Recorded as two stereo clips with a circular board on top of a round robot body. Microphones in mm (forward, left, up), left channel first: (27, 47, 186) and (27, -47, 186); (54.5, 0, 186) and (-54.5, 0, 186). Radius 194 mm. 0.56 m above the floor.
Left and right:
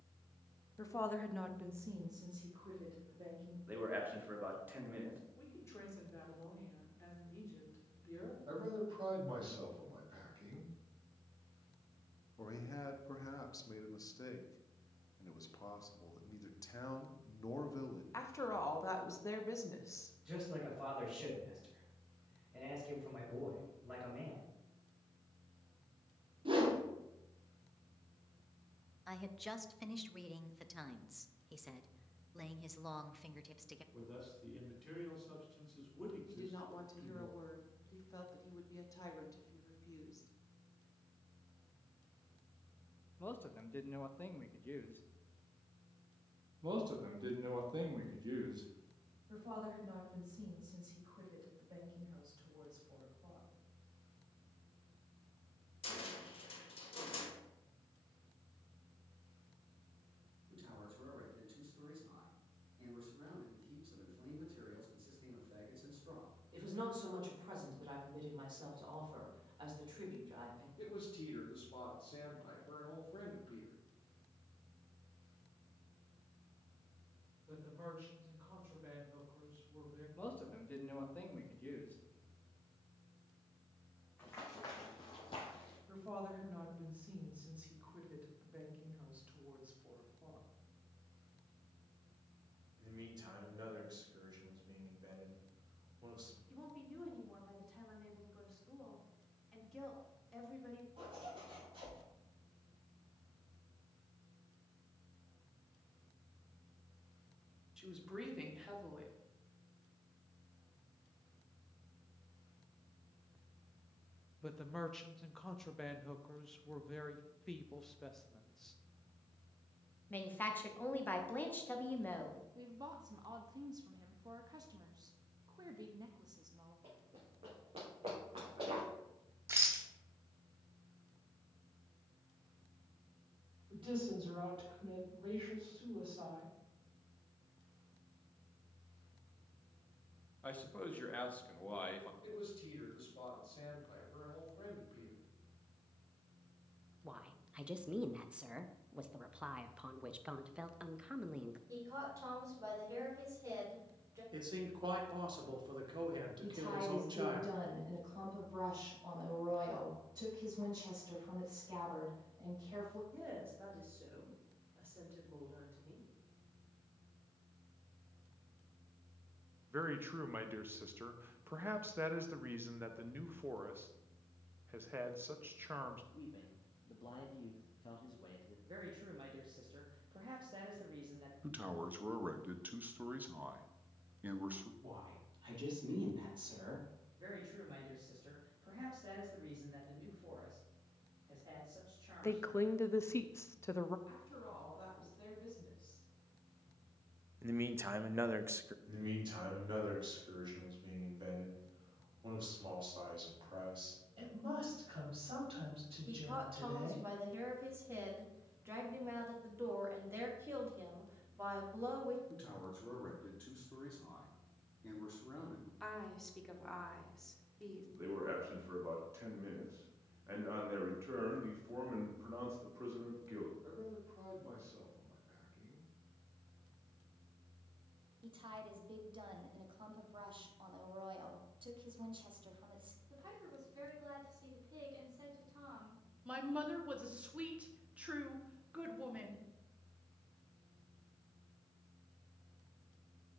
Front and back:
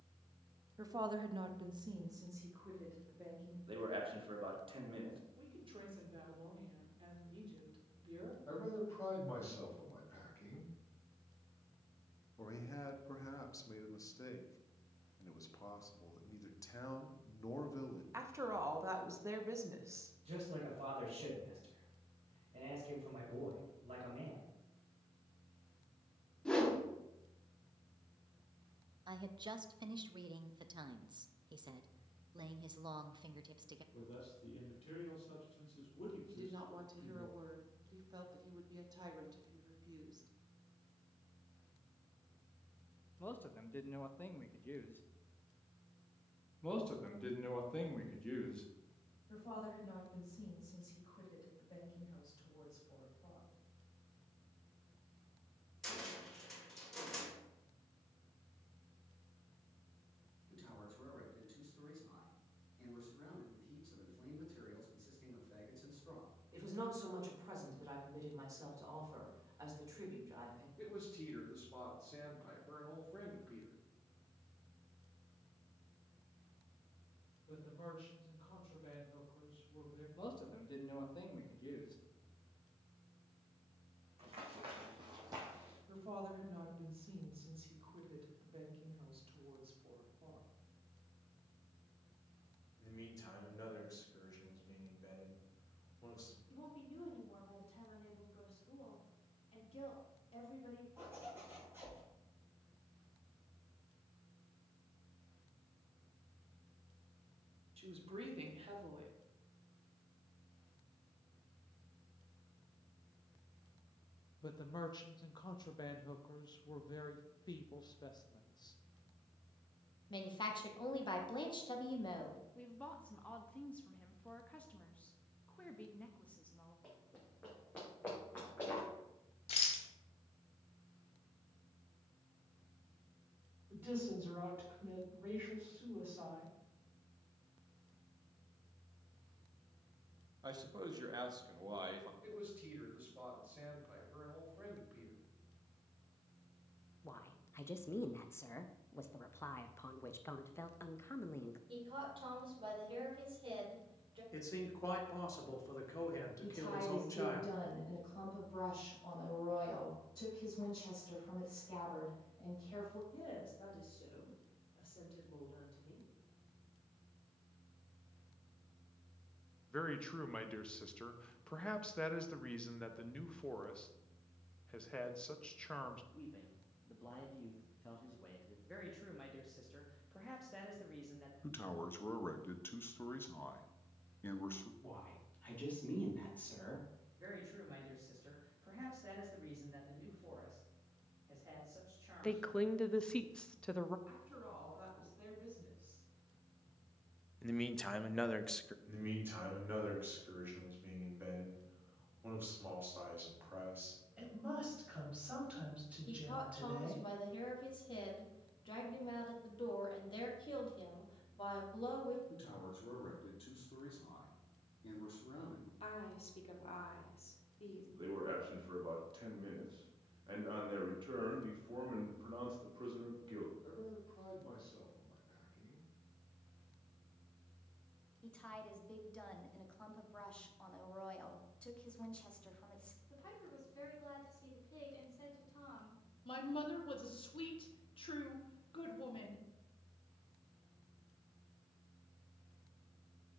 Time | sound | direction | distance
0.8 | a woman speaking | 130° left | 0.9 m
3.7 | a man speaking | 160° right | 1.6 m
5.3 | a woman speaking | 150° left | 2 m
8.5 | a man speaking | 65° right | 3.5 m
12.4 | a man speaking | 50° left | 1.0 m
18.1 | a woman speaking | 130° left | 1.2 m
20.2 | a man speaking | 175° right | 3.5 m
26.4 | a whoosh | 80° right | 1.3 m
29.1 | a woman speaking | straight behind | 0.7 m
33.9 | a man speaking | straight ahead | 3.5 m
36.3 | a woman speaking | 135° left | 1.4 m
43.2 | a man speaking | 50° left | 0.7 m
46.6 | a man speaking | 80° right | 1.1 m
49.3 | a woman speaking | 50° right | 3.5 m
55.8 | a cupboard door | 85° left | 1.8 m
60.5 | a man speaking | 85° right | 3 m
66.5 | a woman speaking | 125° right | 2.5 m
70.8 | a man speaking | 85° left | 1.7 m
77.5 | a man speaking | 25° right | 3.5 m
80.2 | a man speaking | 25° left | 1.7 m
84.2 | running footsteps | 160° left | 1.6 m
85.9 | a woman speaking | 165° right | 1.9 m
92.8 | a man speaking | 55° right | 2 m
96.5 | a woman speaking | straight ahead | 2.5 m
101.0 | a zipper | 110° right | 3 m
107.8 | a woman speaking | 175° right | 1.5 m
114.4 | a man speaking | 5° left | 0.7 m
120.1 | a woman speaking | 25° left | 1.3 m
122.5 | a woman speaking | 70° right | 0.9 m
126.8 | running footsteps | 85° right | 2 m
129.5 | a rattle | 25° right | 0.5 m
133.7 | a woman speaking | 110° right | 3.5 m
140.4 | a man speaking | 155° left | 1.1 m
142.2 | a man speaking | 105° left | 3 m
147.0 | a woman speaking | 25° right | 0.7 m
151.7 | a woman speaking | 145° right | 2 m
154.3 | a man speaking | 60° right | 1.6 m
156.4 | a woman speaking | 50° right | 3.5 m
163.1 | a woman speaking | 25° right | 3.5 m
169.7 | a man speaking | 70° right | 0.9 m
176.1 | a man speaking | 75° left | 0.9 m
178.7 | a man speaking | 90° right | 1.1 m
181.4 | a man speaking | 45° right | 0.8 m
184.8 | a woman speaking | 75° right | 2.5 m
187.2 | a man speaking | 125° right | 2 m
192.2 | a woman speaking | 75° left | 0.7 m
194.1 | a woman speaking | 105° left | 3.5 m
197.4 | a man speaking | 80° right | 0.6 m
198.8 | a man speaking | 110° right | 2 m
204.2 | a woman speaking | 100° right | 3.5 m
206.1 | a woman speaking | 30° right | 2 m
212.3 | a man speaking | 15° left | 1.4 m
215.8 | a woman speaking | 5° left | 1.5 m
218.0 | a man speaking | 145° right | 2 m
223.6 | a man speaking | 35° right | 2.5 m
228.2 | a woman speaking | 80° right | 1.2 m
233.1 | a woman speaking | 55° right | 3 m
236.2 | a woman speaking | 15° right | 1.4 m